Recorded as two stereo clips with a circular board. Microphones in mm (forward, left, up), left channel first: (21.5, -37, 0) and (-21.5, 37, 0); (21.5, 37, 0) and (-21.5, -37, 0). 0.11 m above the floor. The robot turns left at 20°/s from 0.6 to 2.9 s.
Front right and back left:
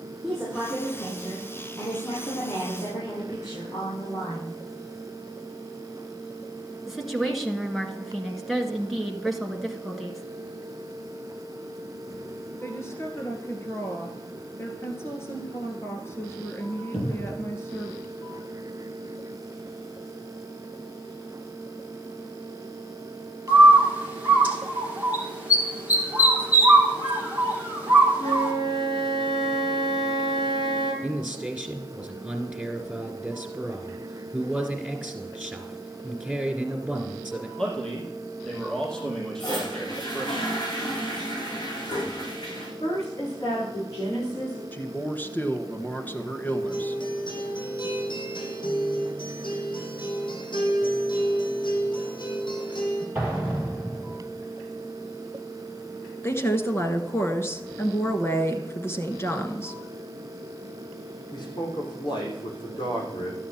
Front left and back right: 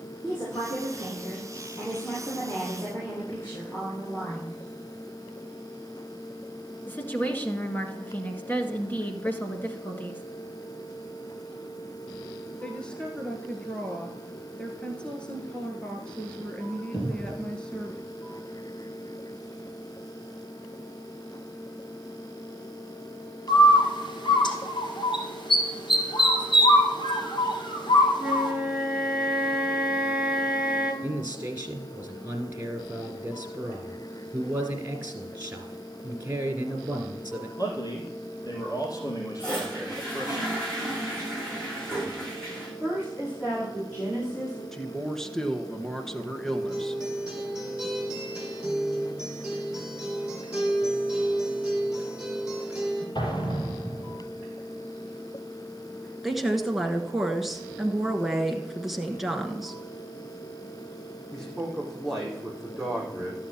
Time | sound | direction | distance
0.2 | a woman speaking | 35° left | 6.5 m
6.9 | a woman speaking | 30° left | 1.5 m
12.6 | a woman speaking | 15° right | 1.6 m
16.9 | a cupboard door | 25° left | 3.5 m
23.5 | a bird | 50° left | 3.5 m
28.2 | a flute | 40° right | 6.5 m
31.0 | a man speaking | 175° right | 1.9 m
37.6 | a man speaking | 20° left | 4.5 m
39.4 | a toilet flushing | 20° right | 7 m
42.8 | a woman speaking | 20° right | 8 m
44.7 | a man speaking | 20° right | 1.3 m
46.5 | a guitar | 40° right | 3 m
53.1 | an explosion | 55° left | 3.5 m
56.2 | a woman speaking | 35° right | 1.3 m
61.3 | a man speaking | 25° right | 5.5 m